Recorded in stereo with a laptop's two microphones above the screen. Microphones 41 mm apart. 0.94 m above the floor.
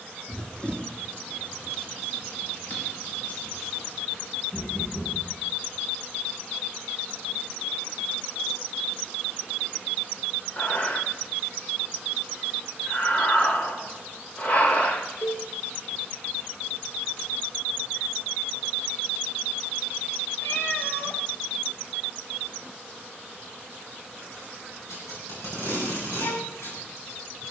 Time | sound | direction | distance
0.3 | running footsteps | 15° left (ahead or behind) | 2.5 m
4.5 | knocking | 60° left (ahead or behind) | 6.5 m
10.6 | breathing | 35° left (ahead or behind) | 1.4 m
15.2 | a cowbell | 70° left (ahead or behind) | 3 m
20.4 | a cat meowing | 55° left (ahead or behind) | 2.5 m
24.9 | tape being pulled | 85° left | 9.5 m
26.2 | a violin | 55° left (ahead or behind) | 1.7 m